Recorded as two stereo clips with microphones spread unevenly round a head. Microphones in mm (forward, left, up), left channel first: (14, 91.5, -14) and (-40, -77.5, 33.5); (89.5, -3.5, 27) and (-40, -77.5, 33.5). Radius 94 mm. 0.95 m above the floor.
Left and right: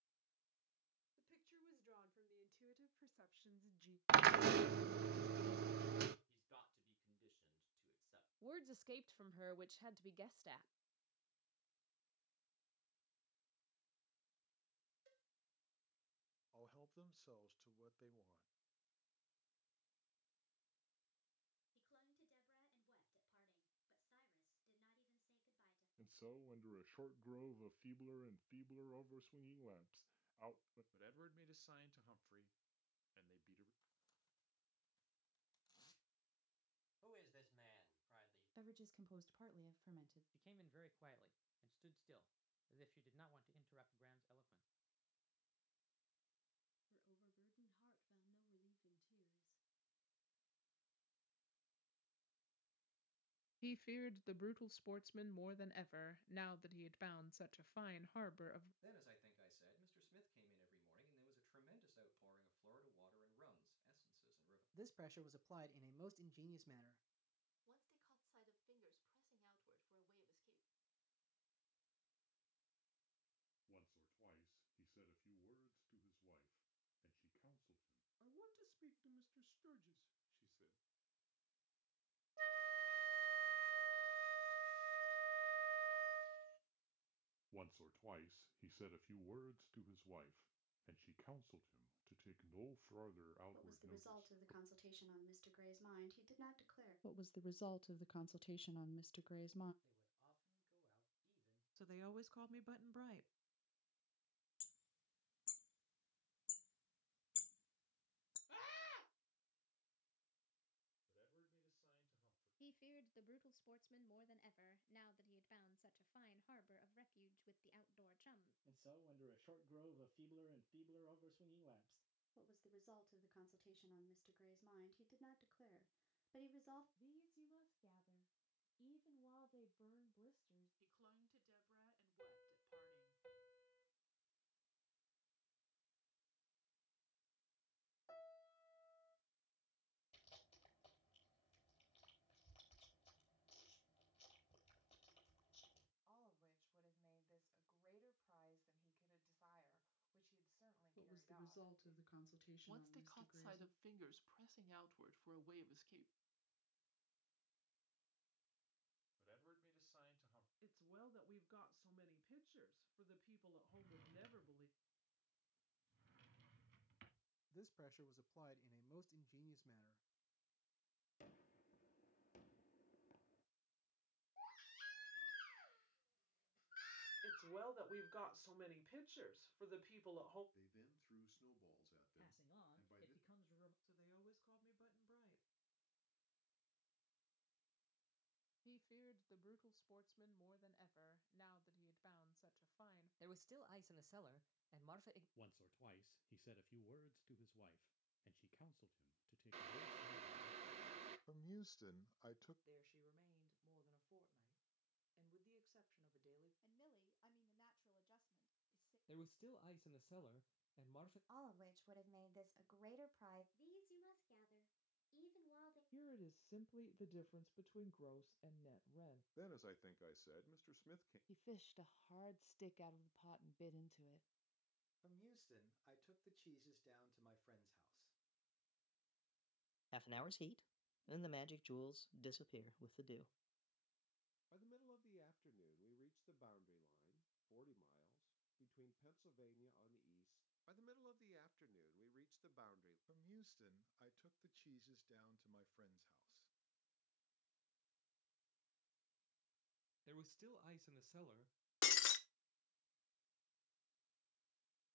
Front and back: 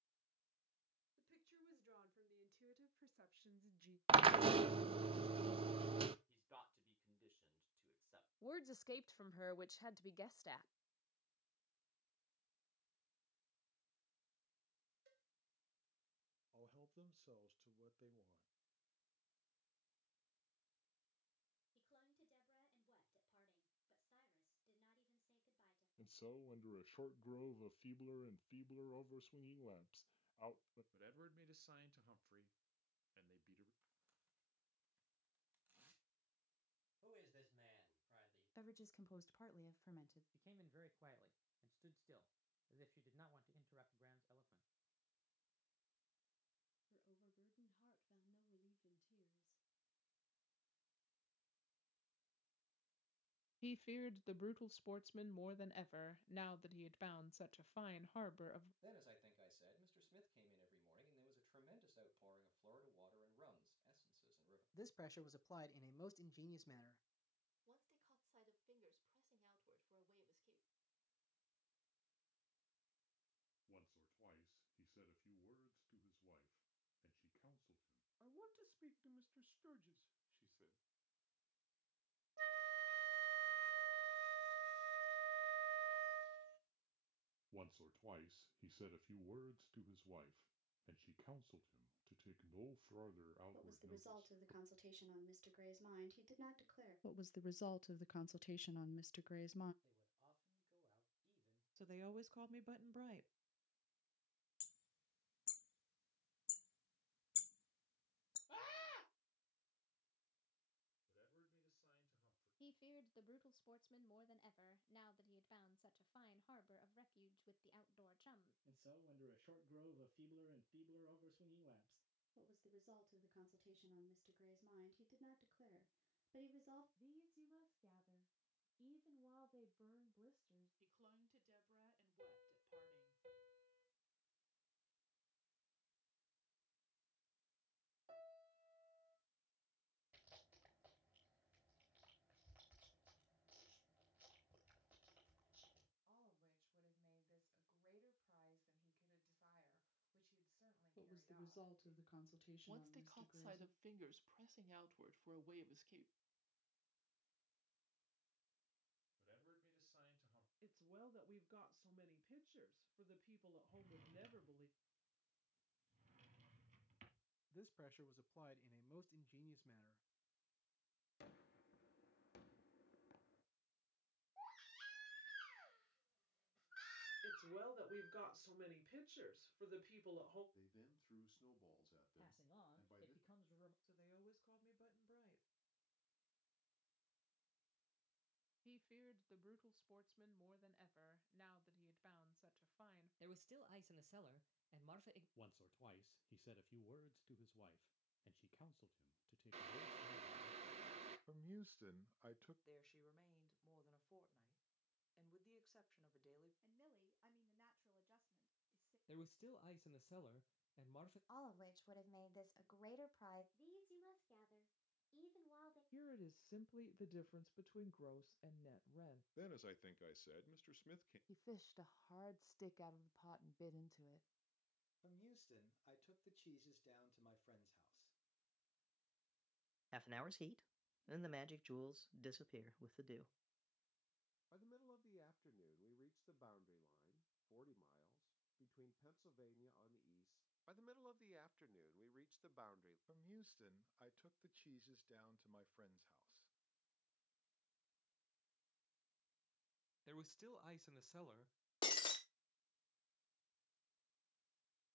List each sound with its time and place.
1.2 s a woman speaking: 150° right, 3 m; by 4.0 s 125° right, 1.0 m
4.1 s a drill: 120° right, 0.8 m
6.3 s a man speaking: 75° right, 4 m
8.4 s a woman speaking: 30° right, 0.5 m
15.1 s a cowbell: 140° right, 3 m
16.5 s a man speaking: 160° left, 0.8 m
21.8 s a woman speaking: 90° left, 4 m
26.0 s a man speaking: 20° right, 0.8 m
30.9 s a man speaking: 145° right, 1.4 m
33.8 s tearing paper: 130° left, 1.5 m
37.0 s a man speaking: 155° left, 5.5 m
38.5 s a woman speaking: 30° right, 1.0 m
40.3 s a man speaking: 145° left, 0.9 m
46.9 s a woman speaking: 75° left, 1.8 m
53.6 s a woman speaking: 75° left, 0.5 m
58.8 s a man speaking: 90° right, 5.5 m
64.7 s a man speaking: 25° right, 0.9 m
67.7 s a woman speaking: 110° right, 3.5 m
73.7 s a man speaking: 45° left, 1.6 m
78.2 s a man speaking: 70° right, 2 m
82.4 s a flute: 145° right, 0.7 m
87.5 s a man speaking: 160° left, 0.9 m
93.5 s a woman speaking: 115° right, 4.5 m
97.0 s a woman speaking: 35° left, 0.5 m
99.8 s a man speaking: 100° right, 5.5 m
101.8 s a woman speaking: 115° right, 1.0 m
104.6 s hammering: 45° left, 0.8 m
108.5 s a scream: 95° left, 4 m
111.1 s a man speaking: 20° left, 3 m
112.6 s a woman speaking: 85° left, 0.9 m
118.7 s a man speaking: straight behind, 2.0 m
122.4 s a woman speaking: 155° left, 2 m
127.0 s a woman speaking: 130° left, 2.0 m
130.8 s a woman speaking: 110° right, 3.5 m
132.2 s a piano: 155° left, 5 m
138.1 s a piano: 145° left, 1.7 m
140.1 s chewing: 130° left, 5 m
146.1 s a woman speaking: 170° left, 4.5 m
151.0 s a woman speaking: 90° left, 2.5 m
152.7 s a woman speaking: 110° right, 1.6 m
159.2 s a man speaking: 165° left, 5 m
160.6 s a woman speaking: 115° right, 1.3 m
163.7 s a drawer: 115° right, 1.9 m
167.5 s a man speaking: 90° left, 0.7 m
171.2 s a gunshot: 20° left, 1.0 m
174.4 s a baby crying: 115° left, 3.5 m
177.2 s a woman speaking: 170° left, 4 m
180.5 s a man speaking: 90° left, 2.5 m
182.2 s a man speaking: 90° left, 1.1 m
183.8 s a woman speaking: 70° left, 3.5 m
188.7 s a woman speaking: 125° left, 1.2 m
193.2 s a man speaking: 175° left, 1.1 m
195.4 s a man speaking: 70° left, 0.6 m
199.5 s boiling: 125° right, 0.9 m
201.3 s a man speaking: 130° left, 0.6 m
202.7 s a woman speaking: 55° right, 2.5 m
206.6 s a woman speaking: 130° left, 2.5 m
209.1 s a man speaking: 55° left, 0.8 m
211.3 s a woman speaking: 30° right, 1.9 m
213.5 s a woman speaking: 110° left, 2.5 m
215.9 s a woman speaking: 35° left, 0.6 m
219.4 s a man speaking: straight ahead, 0.8 m
221.3 s a woman speaking: 90° left, 0.6 m
225.0 s a man speaking: 15° right, 2 m
229.9 s a man speaking: 125° left, 0.5 m
234.5 s a man speaking: 95° left, 0.8 m
240.7 s a man speaking: 65° right, 0.8 m
243.1 s a man speaking: 70° right, 1.0 m
250.1 s a man speaking: 60° right, 1.1 m
251.8 s breaking glass: 95° left, 0.7 m